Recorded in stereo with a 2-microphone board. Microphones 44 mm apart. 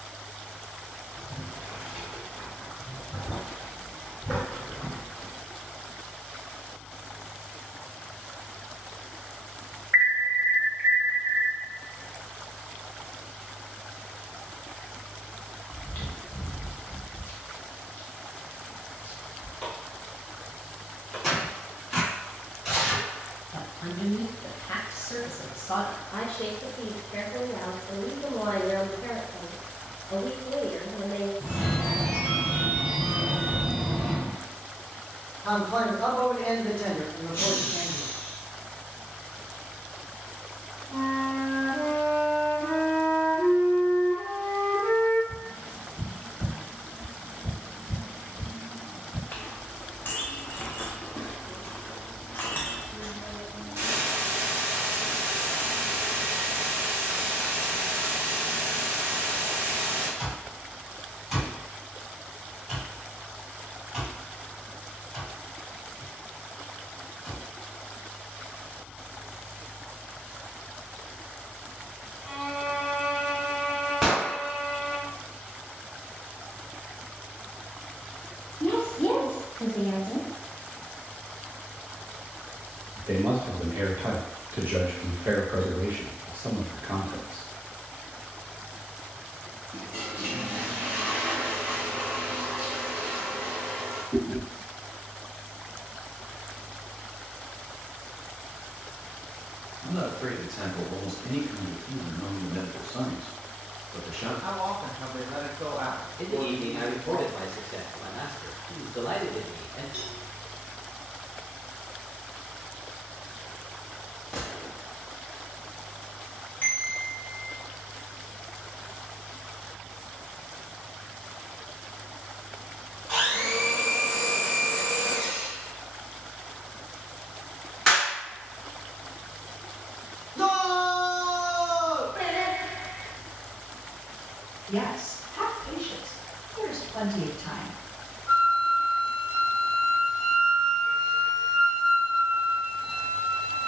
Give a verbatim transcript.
Underneath the packed surface of the solder, I shake the beads carefully out and leave them lying around the parent plate. A week later, when they Tom, climb up over the end of the tender and report to Andrew. Was the answer. They must have been airtight to judge from the fair preservation of some of their contents. I'm not afraid to tackle almost any kind of fever known to medical science, but the shock. How often have they let it go out? In the evening, I reported my success to my master. He was delighted in me, and Yes, have patience. There's plenty of time.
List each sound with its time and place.
1.1 s boiling: 5° left (ahead or behind), 1.5 m
9.9 s an alarm: 45° right (ahead or behind), 0.6 m
15.7 s chewing: 45° left (ahead or behind), 0.8 m
19.6 s chopping: 10° left (ahead or behind), 1.4 m
21.2 s tearing paper: 5° right (ahead or behind), 1.8 m
23.5 s a woman speaking: 75° left (ahead or behind), 0.7 m
26.1 s a woman speaking: 45° left (ahead or behind), 0.6 m
31.4 s a phone ringing: 5° right (ahead or behind), 1.8 m
35.4 s a man speaking: 25° left (ahead or behind), 0.8 m
37.3 s laughter: 60° left (ahead or behind), 0.6 m
40.9 s a flute: 20° left (ahead or behind), 1.3 m
45.3 s tapping: 5° right (ahead or behind), 1.4 m
49.3 s a clink: 50° left (ahead or behind), 0.5 m
53.8 s a hiss: 65° right (ahead or behind), 0.8 m
60.2 s an alarm clock: 5° right (ahead or behind), 1.7 m
72.2 s a violin: 5° left (ahead or behind), 0.9 m
74.0 s an explosion: centre (ahead or behind), 1.0 m
78.6 s a woman speaking: 40° left (ahead or behind), 0.6 m
83.0 s a man speaking: 55° right (ahead or behind), 0.8 m
89.7 s a toilet flushing: 40° right (ahead or behind), 1.1 m
94.1 s chewing: 10° left (ahead or behind), 0.7 m
99.8 s a man speaking: centre (ahead or behind), 0.9 m
104.4 s a man speaking: 50° right (ahead or behind), 0.6 m
106.2 s a man speaking: 45° left (ahead or behind), 0.9 m
109.9 s a cowbell: 25° right (ahead or behind), 0.7 m
114.3 s a gunshot: 5° left (ahead or behind), 0.8 m
116.6 s a bell: 35° left (ahead or behind), 0.8 m
123.1 s a blender: 15° left (ahead or behind), 1.7 m
127.9 s a clap: 10° left (ahead or behind), 1.3 m
130.3 s a shout: 5° right (ahead or behind), 1.6 m
132.2 s singing: 55° right (ahead or behind), 1.3 m
134.7 s a woman speaking: 10° left (ahead or behind), 1.4 m
138.3 s a flute: 45° left (ahead or behind), 1.2 m